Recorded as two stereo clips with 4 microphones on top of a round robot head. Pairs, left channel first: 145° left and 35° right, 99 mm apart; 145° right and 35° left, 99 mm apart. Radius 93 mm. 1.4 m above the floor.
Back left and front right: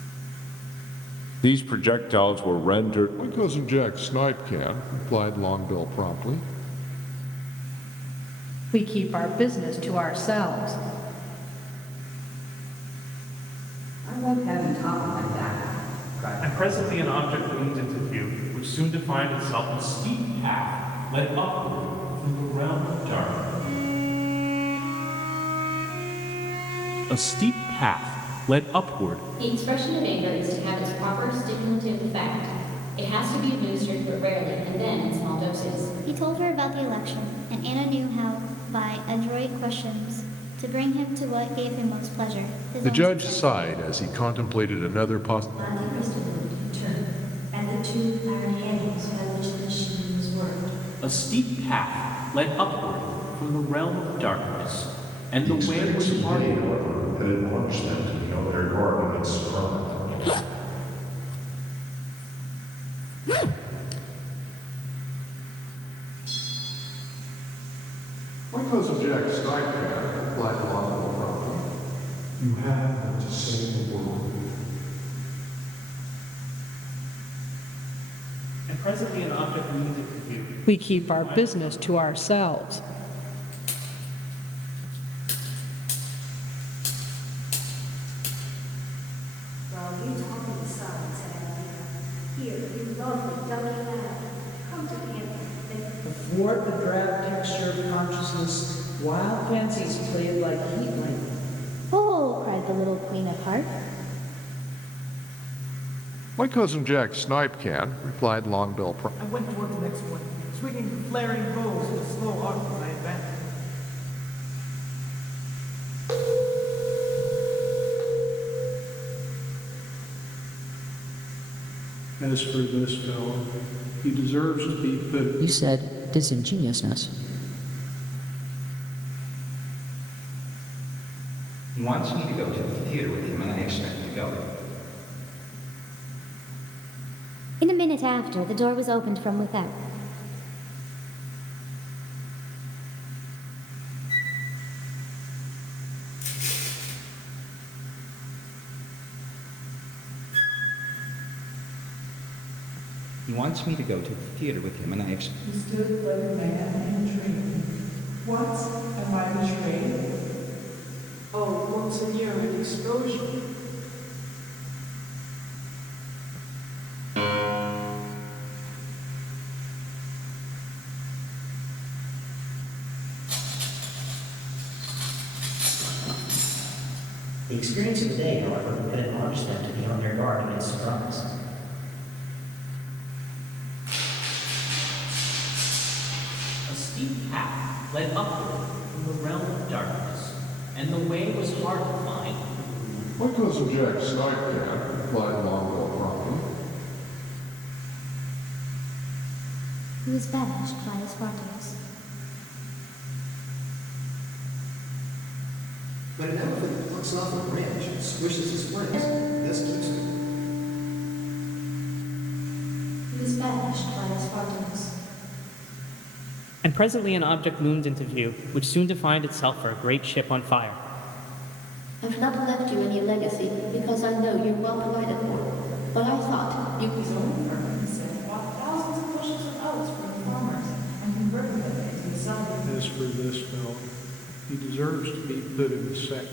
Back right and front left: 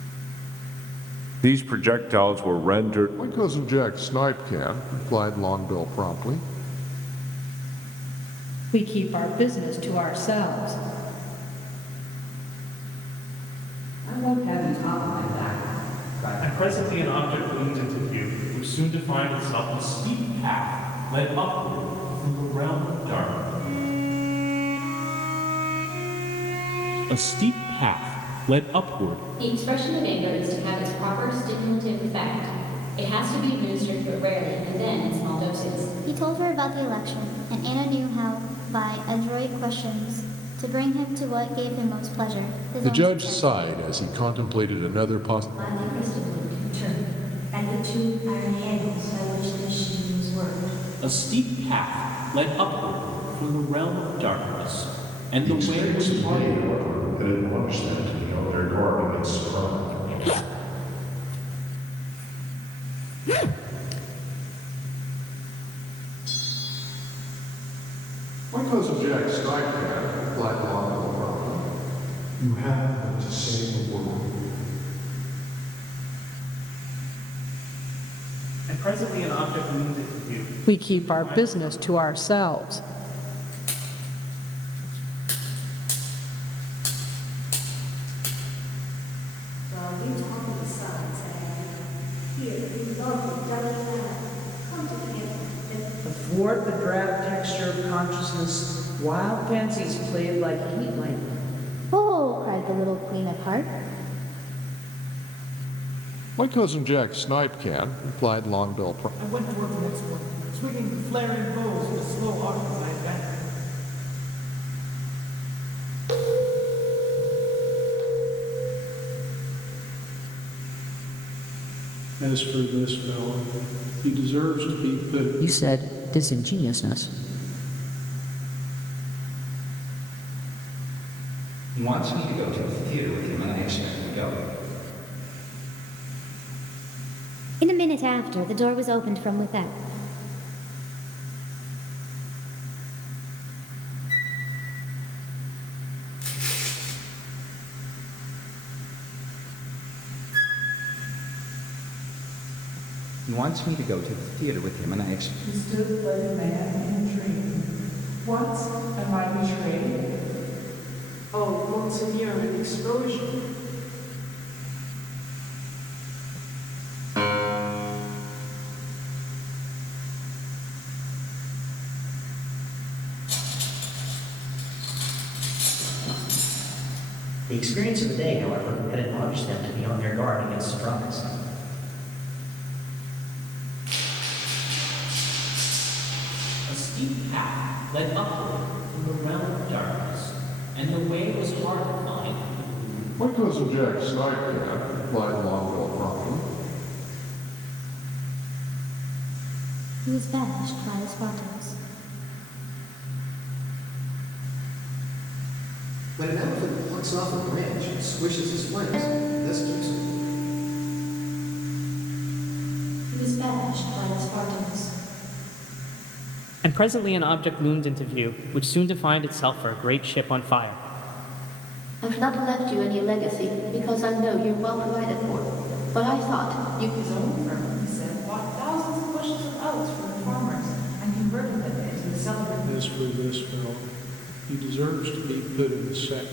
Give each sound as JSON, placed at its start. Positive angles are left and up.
{"t": 1.4, "sound": "a man speaking", "azimuth_deg": 100, "distance_m": 0.6}
{"t": 3.2, "sound": "a man speaking", "azimuth_deg": 160, "distance_m": 0.5}
{"t": 8.7, "sound": "a woman speaking", "azimuth_deg": -135, "distance_m": 2.0}
{"t": 14.0, "sound": "a man speaking", "azimuth_deg": -100, "distance_m": 7.0}
{"t": 16.4, "sound": "a man speaking", "azimuth_deg": -115, "distance_m": 5.0}
{"t": 19.7, "sound": "a man speaking", "azimuth_deg": -20, "distance_m": 9.0}
{"t": 23.6, "sound": "a violin", "azimuth_deg": 0, "distance_m": 1.0}
{"t": 27.1, "sound": "a man speaking", "azimuth_deg": 55, "distance_m": 0.6}
{"t": 29.4, "sound": "a woman speaking", "azimuth_deg": -5, "distance_m": 7.5}
{"t": 36.1, "sound": "a woman speaking", "azimuth_deg": -15, "distance_m": 1.5}
{"t": 42.8, "sound": "a man speaking", "azimuth_deg": 70, "distance_m": 1.0}
{"t": 45.6, "sound": "a woman speaking", "azimuth_deg": -35, "distance_m": 9.5}
{"t": 51.0, "sound": "a man speaking", "azimuth_deg": 65, "distance_m": 3.0}
{"t": 55.4, "sound": "a man speaking", "azimuth_deg": 15, "distance_m": 8.0}
{"t": 59.9, "sound": "a zipper", "azimuth_deg": -170, "distance_m": 0.7}
{"t": 66.3, "sound": "a bell", "azimuth_deg": -110, "distance_m": 8.5}
{"t": 68.5, "sound": "a man speaking", "azimuth_deg": 85, "distance_m": 5.5}
{"t": 72.4, "sound": "a man speaking", "azimuth_deg": -50, "distance_m": 5.0}
{"t": 78.7, "sound": "a man speaking", "azimuth_deg": 145, "distance_m": 3.5}
{"t": 80.7, "sound": "a woman speaking", "azimuth_deg": 165, "distance_m": 0.5}
{"t": 83.5, "sound": "a pop", "azimuth_deg": 145, "distance_m": 5.0}
{"t": 89.7, "sound": "a woman speaking", "azimuth_deg": -105, "distance_m": 7.5}
{"t": 96.0, "sound": "a woman speaking", "azimuth_deg": 115, "distance_m": 2.5}
{"t": 101.9, "sound": "a woman speaking", "azimuth_deg": -10, "distance_m": 1.0}
{"t": 106.4, "sound": "a man speaking", "azimuth_deg": -140, "distance_m": 0.5}
{"t": 109.2, "sound": "a man speaking", "azimuth_deg": 65, "distance_m": 3.0}
{"t": 116.1, "sound": "a phone ringing", "azimuth_deg": 30, "distance_m": 3.5}
{"t": 122.2, "sound": "a man speaking", "azimuth_deg": 75, "distance_m": 2.5}
{"t": 125.4, "sound": "a man speaking", "azimuth_deg": -85, "distance_m": 0.7}
{"t": 131.8, "sound": "a man speaking", "azimuth_deg": 45, "distance_m": 8.0}
{"t": 137.6, "sound": "a woman speaking", "azimuth_deg": 10, "distance_m": 0.5}
{"t": 144.1, "sound": "a flute", "azimuth_deg": -170, "distance_m": 4.0}
{"t": 146.2, "sound": "an explosion", "azimuth_deg": 130, "distance_m": 1.8}
{"t": 150.3, "sound": "a flute", "azimuth_deg": -25, "distance_m": 4.0}
{"t": 153.3, "sound": "a man speaking", "azimuth_deg": -20, "distance_m": 0.9}
{"t": 155.4, "sound": "a woman speaking", "azimuth_deg": -25, "distance_m": 9.0}
{"t": 161.3, "sound": "a woman speaking", "azimuth_deg": -80, "distance_m": 4.0}
{"t": 167.2, "sound": "a piano", "azimuth_deg": -25, "distance_m": 3.0}
{"t": 173.3, "sound": "cutlery clinking", "azimuth_deg": -115, "distance_m": 4.5}
{"t": 177.5, "sound": "a man speaking", "azimuth_deg": -50, "distance_m": 6.5}
{"t": 183.9, "sound": "footsteps", "azimuth_deg": 25, "distance_m": 9.0}
{"t": 186.7, "sound": "a man speaking", "azimuth_deg": 45, "distance_m": 8.0}
{"t": 193.2, "sound": "a man speaking", "azimuth_deg": 170, "distance_m": 2.5}
{"t": 200.1, "sound": "a woman speaking", "azimuth_deg": 85, "distance_m": 1.8}
{"t": 206.2, "sound": "a man speaking", "azimuth_deg": -20, "distance_m": 4.0}
{"t": 208.9, "sound": "a guitar", "azimuth_deg": -65, "distance_m": 2.5}
{"t": 213.1, "sound": "a woman speaking", "azimuth_deg": 5, "distance_m": 8.0}
{"t": 216.6, "sound": "a man speaking", "azimuth_deg": 175, "distance_m": 0.6}
{"t": 222.0, "sound": "a woman speaking", "azimuth_deg": 135, "distance_m": 4.0}
{"t": 227.0, "sound": "a woman speaking", "azimuth_deg": -50, "distance_m": 7.5}
{"t": 232.7, "sound": "a man speaking", "azimuth_deg": 70, "distance_m": 1.8}